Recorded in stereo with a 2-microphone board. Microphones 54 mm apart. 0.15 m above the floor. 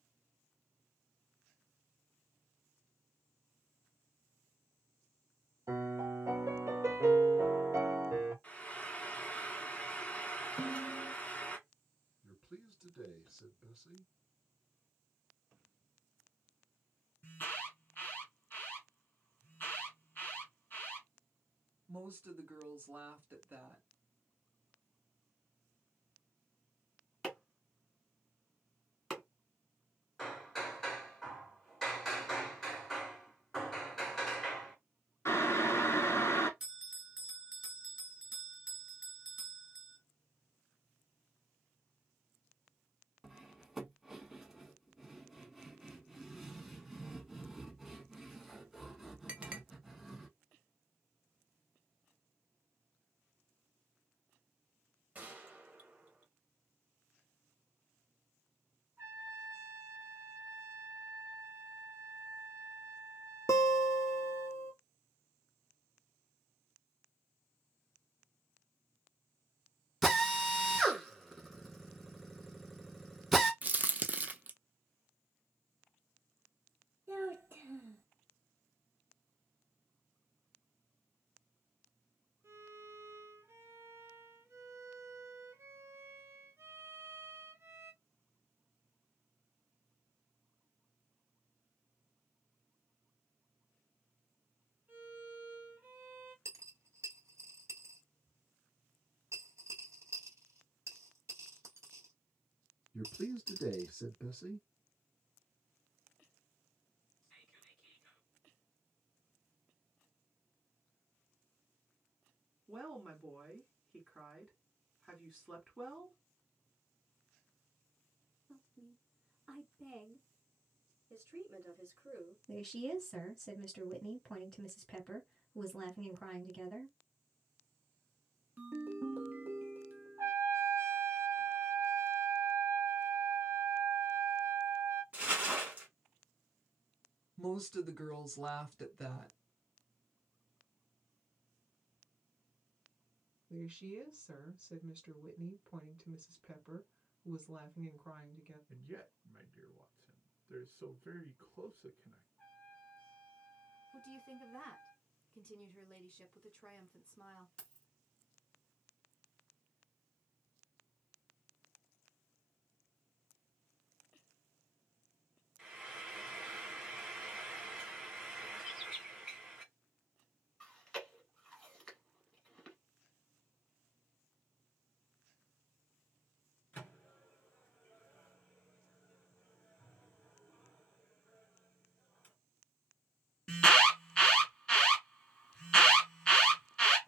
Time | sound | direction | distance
5.7 | a piano | 70° right (ahead or behind) | 1.2 m
8.4 | frying | 25° left (ahead or behind) | 0.7 m
10.6 | a snare drum | centre (ahead or behind) | 0.6 m
12.2 | a man speaking | 10° right (ahead or behind) | 1.9 m
17.2 | an alarm | 35° left (ahead or behind) | 1.9 m
21.9 | a woman speaking | 35° right (ahead or behind) | 1.4 m
27.2 | chopping | 5° left (ahead or behind) | 2.0 m
30.2 | hammering | 5° left (ahead or behind) | 1.4 m
35.2 | boiling | 55° left (ahead or behind) | 0.7 m
36.6 | a bell | 10° right (ahead or behind) | 2 m
43.2 | cutlery clinking | 5° right (ahead or behind) | 0.8 m
49.3 | a clink | 25° right (ahead or behind) | 0.7 m
55.1 | a gunshot | 25° right (ahead or behind) | 1.1 m
59.0 | a trumpet | 55° right (ahead or behind) | 1.8 m
63.5 | a guitar | 75° left (ahead or behind) | 0.5 m
70.0 | a drill | centre (ahead or behind) | 1.2 m
73.6 | a crack | 30° right (ahead or behind) | 0.6 m
77.1 | a child speaking | 40° right (ahead or behind) | 1.4 m
82.4 | a violin | 55° right (ahead or behind) | 0.8 m
94.9 | a violin | 30° right (ahead or behind) | 1.9 m
96.5 | a dropped coin | 65° right (ahead or behind) | 1.2 m
102.9 | a man speaking | 15° left (ahead or behind) | 1.4 m
107.2 | whispering | 5° left (ahead or behind) | 1.8 m
112.7 | a woman speaking | centre (ahead or behind) | 1.3 m
118.5 | a woman speaking | 10° right (ahead or behind) | 1.1 m
121.1 | a woman speaking | 35° right (ahead or behind) | 1.6 m
122.5 | a woman speaking | 5° left (ahead or behind) | 1.6 m
128.6 | a ringtone | 35° right (ahead or behind) | 0.8 m
130.2 | a trumpet | 60° right (ahead or behind) | 0.9 m
135.1 | crumpling | 25° right (ahead or behind) | 1.4 m
137.4 | a woman speaking | 10° left (ahead or behind) | 1.5 m
143.5 | a woman speaking | 15° right (ahead or behind) | 1.5 m
148.7 | a man speaking | 40° right (ahead or behind) | 2 m
152.4 | a trumpet | 20° left (ahead or behind) | 1.4 m
153.9 | a woman speaking | 20° left (ahead or behind) | 1.3 m
157.6 | keys jangling | 15° left (ahead or behind) | 1.2 m
165.6 | frying | 15° right (ahead or behind) | 1.6 m
168.6 | a bird | 5° right (ahead or behind) | 1.6 m
170.6 | chewing | 10° left (ahead or behind) | 1.2 m
176.7 | a microwave | 30° left (ahead or behind) | 1.6 m
183.5 | an alarm | 15° left (ahead or behind) | 0.9 m